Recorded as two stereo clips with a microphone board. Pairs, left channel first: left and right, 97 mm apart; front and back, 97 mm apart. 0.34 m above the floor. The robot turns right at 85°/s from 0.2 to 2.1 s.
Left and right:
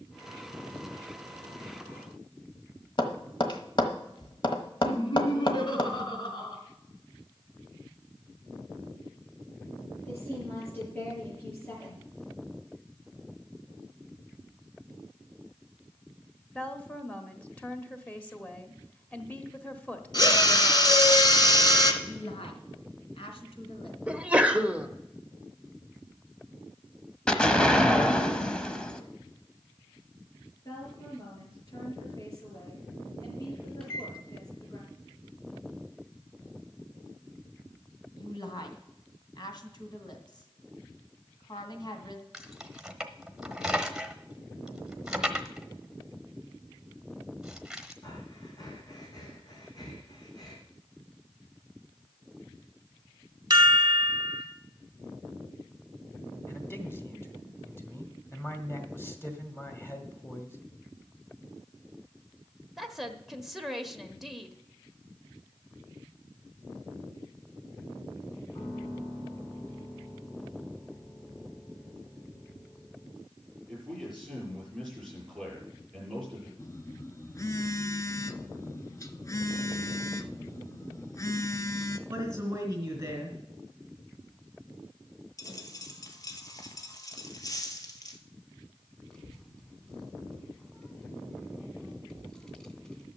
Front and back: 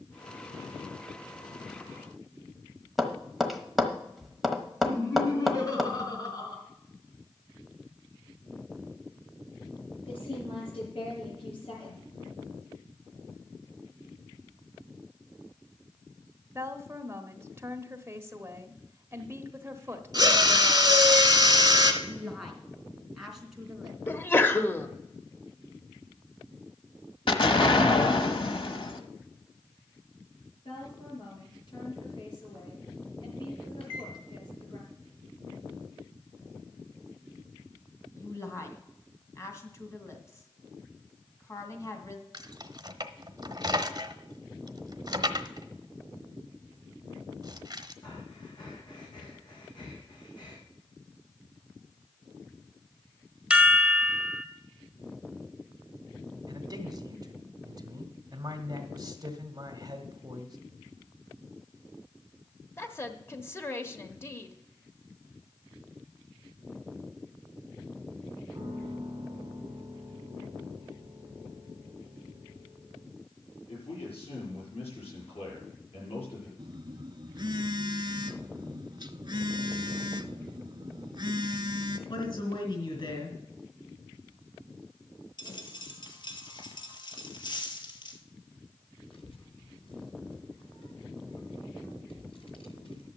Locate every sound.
3.0 s tapping: 90° left, 1.2 m
4.8 s laughter: 50° left, 4.5 m
10.1 s a woman speaking: 15° left, 7 m
16.6 s a woman speaking: 145° left, 1.2 m
20.1 s a drill: 130° left, 1.6 m
22.0 s a woman speaking: 95° left, 3 m
24.1 s a sneeze: 30° right, 0.9 m
27.3 s an explosion: 10° left, 1.1 m
30.6 s a woman speaking: 40° left, 5.5 m
33.8 s a microwave: 10° left, 4 m
38.2 s a woman speaking: 55° left, 2.5 m
42.3 s keys jangling: 175° right, 1.1 m
48.0 s breathing: 40° left, 3 m
53.5 s a chime: 105° right, 0.8 m
56.5 s a man speaking: 145° left, 1.8 m
62.8 s a woman speaking: 5° right, 1.0 m
68.5 s a piano: 145° left, 2.5 m
73.7 s a man speaking: straight ahead, 7 m
76.6 s a phone buzzing: 140° left, 0.7 m
82.1 s a man speaking: 30° right, 3.5 m
85.4 s a dropped coin: 40° left, 1.6 m
89.1 s a child speaking: 5° left, 2.5 m